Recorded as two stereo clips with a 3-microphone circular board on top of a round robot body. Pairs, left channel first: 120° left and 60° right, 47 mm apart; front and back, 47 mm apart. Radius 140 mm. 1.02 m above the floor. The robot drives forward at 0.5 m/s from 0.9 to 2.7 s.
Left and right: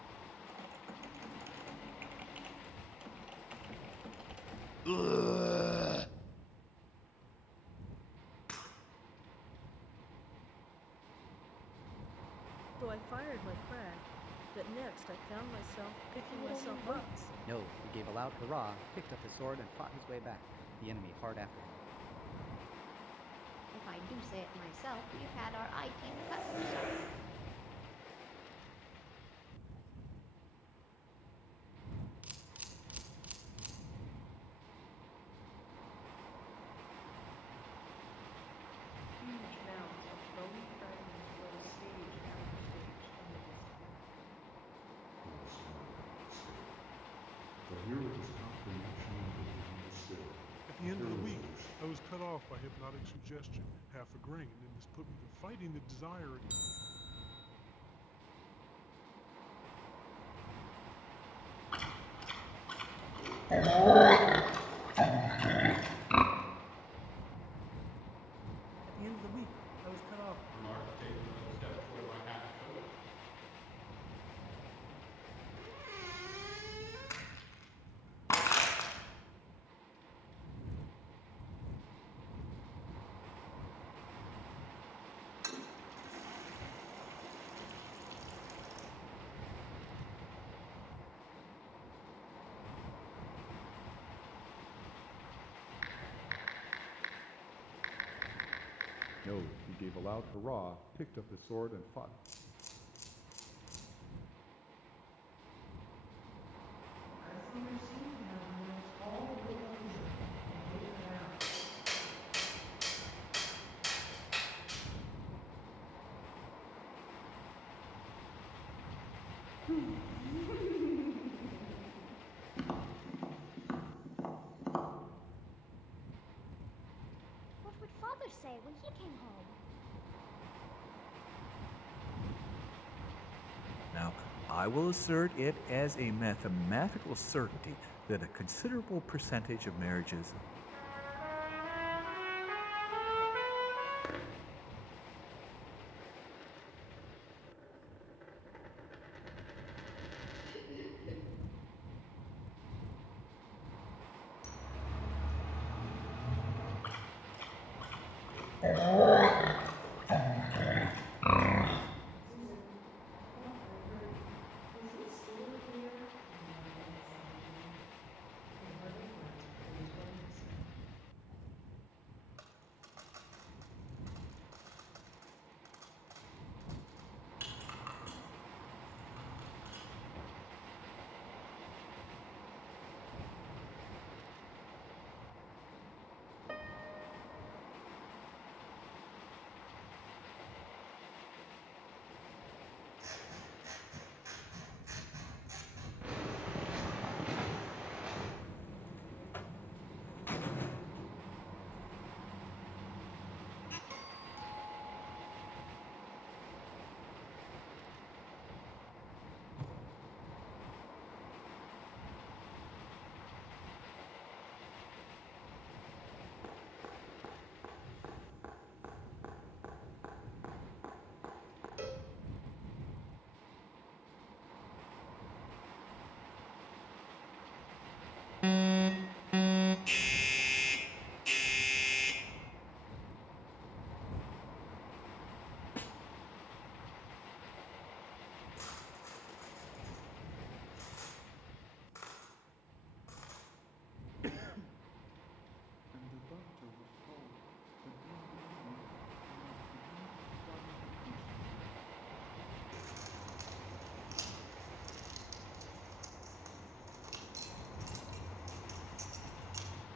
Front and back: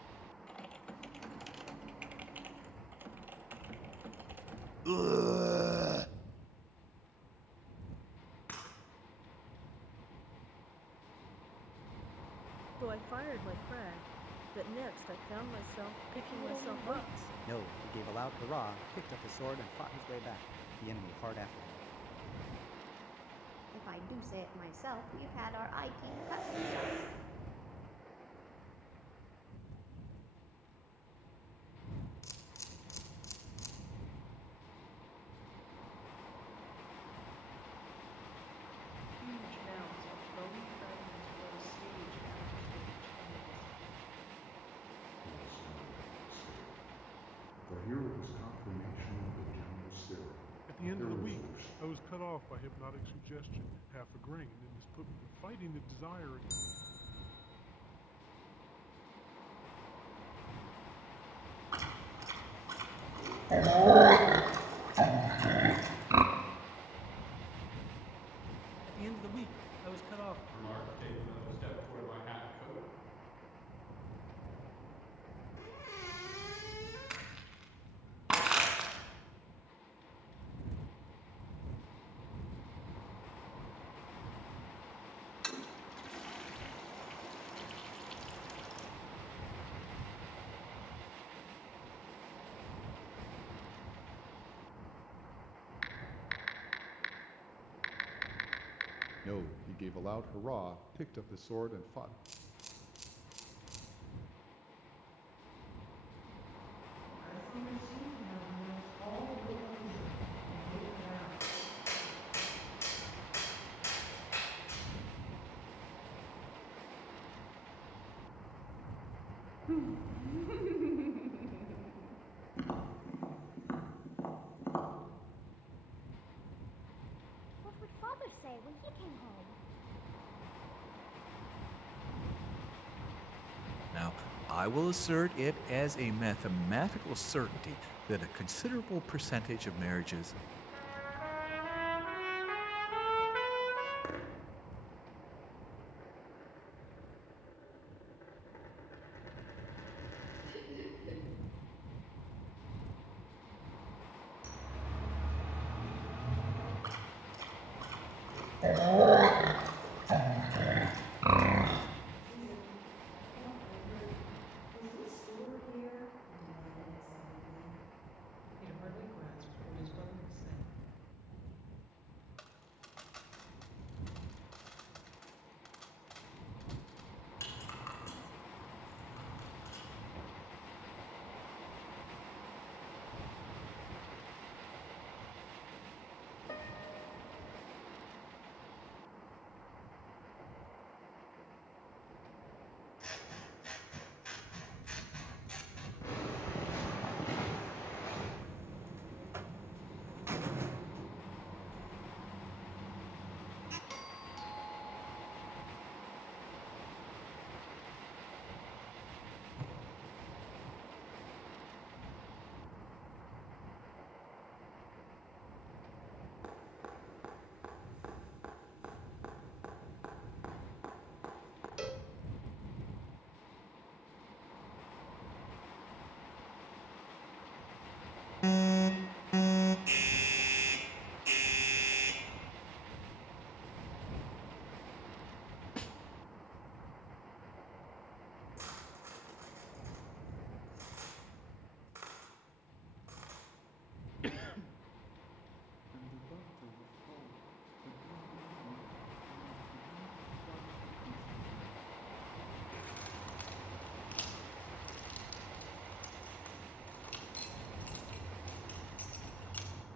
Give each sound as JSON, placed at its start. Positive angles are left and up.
{"t": 0.5, "sound": "typing on a keyboard", "azimuth_deg": -70, "distance_m": 0.8}
{"t": 4.8, "sound": "a scream", "azimuth_deg": 180, "distance_m": 0.6}
{"t": 8.5, "sound": "breaking glass", "azimuth_deg": 55, "distance_m": 5.0}
{"t": 12.8, "sound": "a woman speaking", "azimuth_deg": -130, "distance_m": 0.7}
{"t": 16.1, "sound": "a woman speaking", "azimuth_deg": 105, "distance_m": 0.6}
{"t": 17.5, "sound": "a man speaking", "azimuth_deg": -15, "distance_m": 0.7}
{"t": 23.7, "sound": "a woman speaking", "azimuth_deg": -165, "distance_m": 1.4}
{"t": 26.0, "sound": "a zipper", "azimuth_deg": 75, "distance_m": 9.0}
{"t": 32.2, "sound": "a camera shutter", "azimuth_deg": 0, "distance_m": 1.9}
{"t": 39.2, "sound": "a woman speaking", "azimuth_deg": 65, "distance_m": 3.0}
{"t": 45.2, "sound": "a man speaking", "azimuth_deg": -45, "distance_m": 3.5}
{"t": 50.7, "sound": "a man speaking", "azimuth_deg": 40, "distance_m": 0.6}
{"t": 56.5, "sound": "a bell", "azimuth_deg": 0, "distance_m": 1.5}
{"t": 61.7, "sound": "chewing", "azimuth_deg": -170, "distance_m": 1.8}
{"t": 68.9, "sound": "a man speaking", "azimuth_deg": -90, "distance_m": 1.7}
{"t": 70.5, "sound": "a man speaking", "azimuth_deg": 55, "distance_m": 7.0}
{"t": 75.6, "sound": "a squeak", "azimuth_deg": -25, "distance_m": 2.5}
{"t": 77.1, "sound": "crushing", "azimuth_deg": 105, "distance_m": 3.5}
{"t": 85.4, "sound": "a toilet flushing", "azimuth_deg": -75, "distance_m": 1.3}
{"t": 95.8, "sound": "typing on a keyboard", "azimuth_deg": -70, "distance_m": 2.5}
{"t": 99.2, "sound": "a man speaking", "azimuth_deg": 90, "distance_m": 1.0}
{"t": 102.2, "sound": "a camera shutter", "azimuth_deg": 100, "distance_m": 3.0}
{"t": 107.1, "sound": "a woman speaking", "azimuth_deg": -10, "distance_m": 8.0}
{"t": 111.4, "sound": "hammering", "azimuth_deg": 35, "distance_m": 4.5}
{"t": 119.7, "sound": "laughter", "azimuth_deg": 120, "distance_m": 2.5}
{"t": 122.6, "sound": "tapping", "azimuth_deg": 40, "distance_m": 2.5}
{"t": 127.6, "sound": "a woman speaking", "azimuth_deg": 45, "distance_m": 1.2}
{"t": 133.9, "sound": "a man speaking", "azimuth_deg": 95, "distance_m": 0.7}
{"t": 140.7, "sound": "a trumpet", "azimuth_deg": -105, "distance_m": 5.5}
{"t": 144.0, "sound": "a dropped coin", "azimuth_deg": 30, "distance_m": 2.0}
{"t": 150.4, "sound": "laughter", "azimuth_deg": 150, "distance_m": 5.5}
{"t": 154.4, "sound": "a siren", "azimuth_deg": 130, "distance_m": 6.5}
{"t": 156.8, "sound": "chewing", "azimuth_deg": 170, "distance_m": 1.5}
{"t": 162.2, "sound": "a woman speaking", "azimuth_deg": -10, "distance_m": 5.5}
{"t": 168.6, "sound": "a woman speaking", "azimuth_deg": 110, "distance_m": 4.5}
{"t": 172.4, "sound": "a dropped coin", "azimuth_deg": -80, "distance_m": 1.4}
{"t": 177.4, "sound": "a rattle", "azimuth_deg": -25, "distance_m": 4.0}
{"t": 180.1, "sound": "knocking", "azimuth_deg": -175, "distance_m": 2.5}
{"t": 186.5, "sound": "a piano", "azimuth_deg": 10, "distance_m": 1.1}
{"t": 193.0, "sound": "scissors", "azimuth_deg": -70, "distance_m": 1.7}
{"t": 196.0, "sound": "footsteps", "azimuth_deg": -5, "distance_m": 9.0}
{"t": 198.4, "sound": "a buzzer", "azimuth_deg": 155, "distance_m": 1.4}
{"t": 203.9, "sound": "a doorbell", "azimuth_deg": -95, "distance_m": 3.0}
{"t": 209.6, "sound": "a whoosh", "azimuth_deg": -120, "distance_m": 3.5}
{"t": 216.4, "sound": "dripping", "azimuth_deg": -110, "distance_m": 2.5}
{"t": 221.8, "sound": "a cowbell", "azimuth_deg": -105, "distance_m": 1.1}
{"t": 228.4, "sound": "an alarm", "azimuth_deg": -5, "distance_m": 1.4}
{"t": 229.9, "sound": "an alarm", "azimuth_deg": -160, "distance_m": 2.0}
{"t": 235.8, "sound": "a snare drum", "azimuth_deg": 70, "distance_m": 1.3}
{"t": 238.6, "sound": "cutlery clinking", "azimuth_deg": 145, "distance_m": 3.5}
{"t": 244.2, "sound": "a cough", "azimuth_deg": -70, "distance_m": 1.2}
{"t": 245.9, "sound": "a man speaking", "azimuth_deg": 15, "distance_m": 1.9}
{"t": 252.7, "sound": "keys jangling", "azimuth_deg": -55, "distance_m": 1.7}